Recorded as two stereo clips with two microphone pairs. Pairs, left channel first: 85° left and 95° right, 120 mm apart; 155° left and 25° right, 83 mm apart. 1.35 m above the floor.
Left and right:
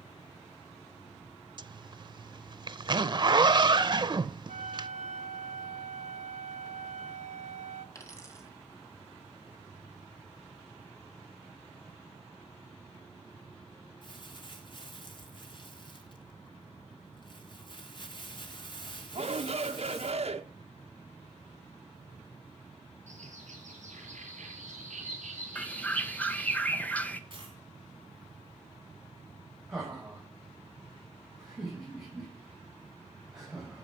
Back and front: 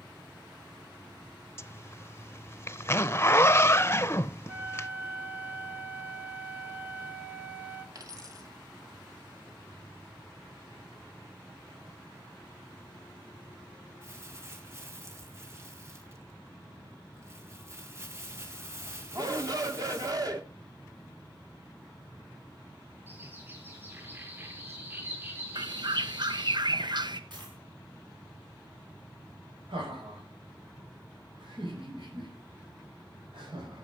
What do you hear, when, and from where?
1.6 s a zipper: 145° right, 0.6 m
4.5 s a flute: 90° right, 1.2 m
8.0 s a dropped coin: 20° left, 2.5 m
14.0 s crumpling: 35° left, 2.5 m
19.1 s a shout: 65° right, 1.9 m
23.1 s a bird: 85° right, 7 m
25.6 s a bird: 5° left, 1.1 m
27.3 s a dropped coin: 50° right, 5.5 m
29.7 s laughter: 20° right, 6 m